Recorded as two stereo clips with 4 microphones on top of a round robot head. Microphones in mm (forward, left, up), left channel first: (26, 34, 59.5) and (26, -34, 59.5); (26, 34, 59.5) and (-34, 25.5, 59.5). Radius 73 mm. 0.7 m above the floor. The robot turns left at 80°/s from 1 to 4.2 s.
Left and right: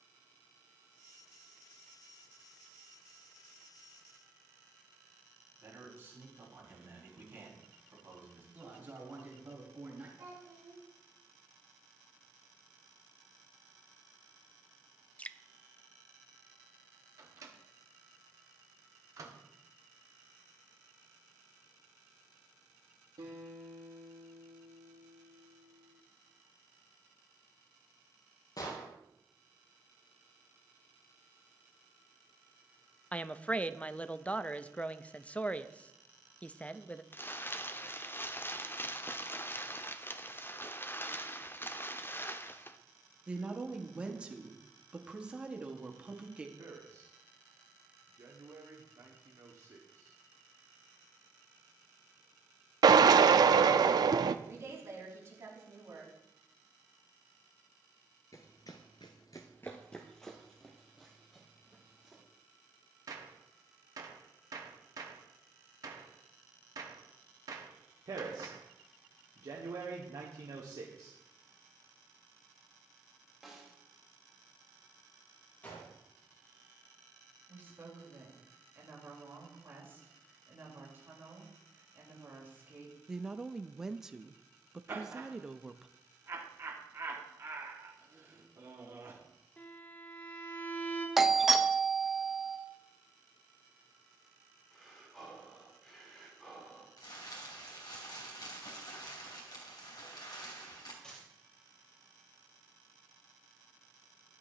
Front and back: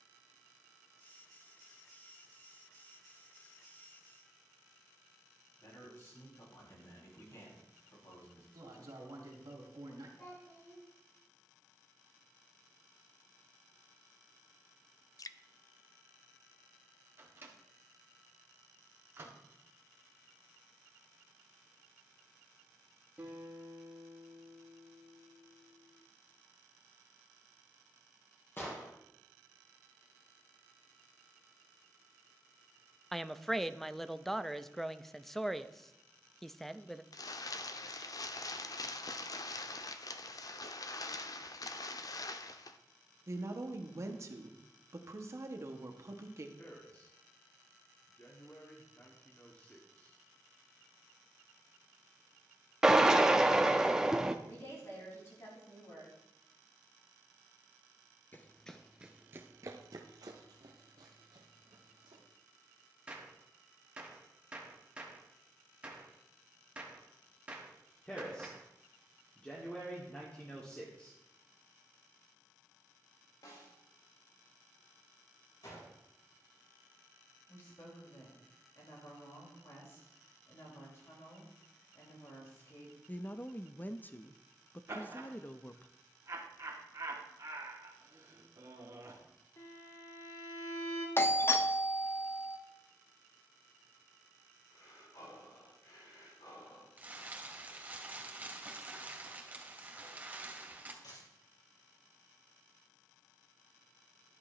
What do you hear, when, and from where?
5.6 s a man speaking: 35° right, 5 m
8.5 s a man speaking: 150° right, 4.5 m
10.2 s a child speaking: 50° right, 5 m
15.2 s dripping: 20° left, 0.5 m
17.2 s a microwave: 125° right, 1.7 m
23.2 s a guitar: 105° right, 4.5 m
28.6 s an explosion: 65° left, 5.5 m
33.1 s a woman speaking: 85° left, 0.6 m
37.1 s crumpling: 30° left, 0.6 m
43.3 s a woman speaking: 160° right, 1.6 m
46.6 s a man speaking: 55° right, 1.8 m
52.8 s a drill: 90° right, 0.7 m
54.5 s a woman speaking: 40° right, 5 m
58.3 s running footsteps: 60° left, 0.9 m; by 62.2 s 170° right, 2.5 m
63.1 s a gunshot: 105° right, 1.7 m
68.1 s a man speaking: 65° right, 1.9 m
73.4 s a snare drum: 5° right, 4 m
75.6 s a gunshot: 25° left, 6.5 m
77.5 s a woman speaking: 35° right, 4 m
83.1 s a woman speaking: 15° right, 0.6 m
84.9 s laughter: 140° right, 2 m
89.6 s a violin: 30° left, 2.5 m
91.2 s a doorbell: 5° right, 1.1 m
94.7 s breathing: 5° left, 6 m
97.0 s crumpling: 125° left, 3 m
101.0 s a dropped coin: 10° left, 5 m